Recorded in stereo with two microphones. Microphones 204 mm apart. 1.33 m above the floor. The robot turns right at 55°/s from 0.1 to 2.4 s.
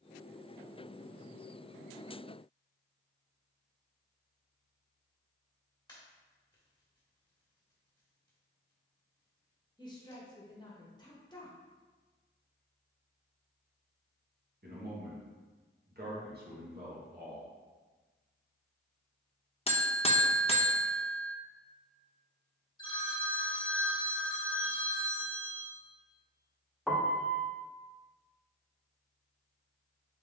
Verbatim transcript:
He strikes with the knocker. Ta ta! In a moment, darkness would envelop all.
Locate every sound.
5.9 s a pop: 20° left (ahead or behind), 1.6 m
9.8 s a woman speaking: 20° left (ahead or behind), 1.2 m
14.6 s a man speaking: 50° right (ahead or behind), 1.4 m
19.7 s a buzzer: 30° left (ahead or behind), 0.5 m
22.8 s a phone ringing: 20° left (ahead or behind), 1.2 m
26.9 s a piano: centre (ahead or behind), 0.7 m